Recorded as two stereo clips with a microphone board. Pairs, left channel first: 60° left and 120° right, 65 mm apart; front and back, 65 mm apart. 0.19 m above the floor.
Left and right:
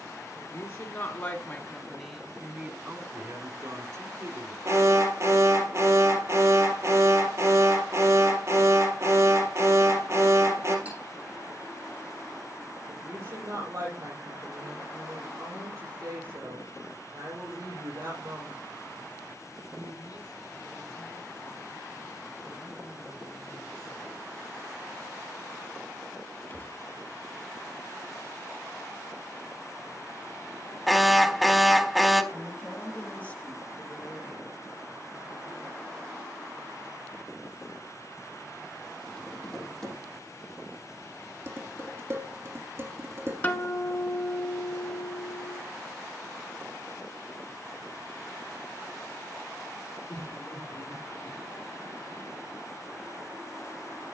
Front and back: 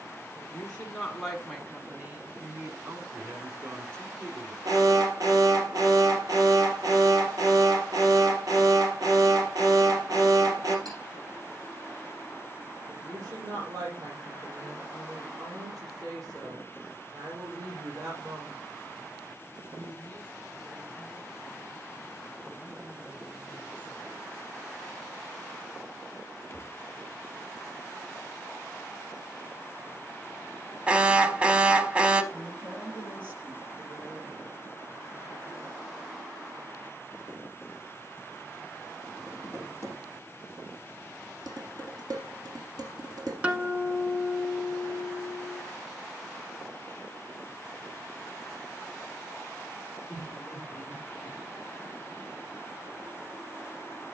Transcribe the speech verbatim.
You should not like my company. You need uncle. We haven't gone too big yet. You should not like my company. You need only to say so, and I will leave you that moment.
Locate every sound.
0.4 s a woman speaking: 65° left, 1.7 m; by 3.0 s 165° right, 1.4 m
3.1 s a man speaking: 145° right, 1.9 m
4.7 s an alarm: 160° right, 3.5 m
10.8 s cutlery clinking: 170° left, 5.5 m
12.9 s a woman speaking: 155° right, 5.5 m
19.7 s a man speaking: 60° left, 4.5 m
26.5 s a gunshot: 20° left, 0.9 m
30.9 s an alarm: 145° left, 0.9 m
32.3 s a woman speaking: 120° left, 2.5 m
39.1 s tapping: 135° left, 5.5 m
41.5 s dishes clattering: 170° right, 2.5 m
43.4 s a guitar: 115° left, 1.1 m
50.1 s laughter: 75° left, 2 m